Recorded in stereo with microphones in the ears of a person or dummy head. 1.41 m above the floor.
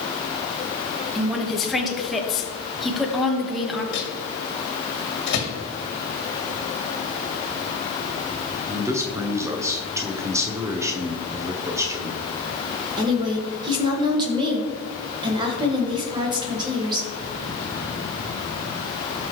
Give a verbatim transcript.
In one of his frantic fits, he put on the green armor. And this brings us to a consideration of the question. Anyway, he's not known to me, and I've been in these parts twenty years.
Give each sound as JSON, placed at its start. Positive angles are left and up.
{"t": 1.1, "sound": "a woman speaking", "side_deg": 0, "distance_m": 1.5}
{"t": 3.9, "sound": "a microwave", "side_deg": 60, "distance_m": 1.6}
{"t": 8.7, "sound": "a man speaking", "side_deg": -15, "distance_m": 1.1}
{"t": 13.0, "sound": "a woman speaking", "side_deg": -30, "distance_m": 1.7}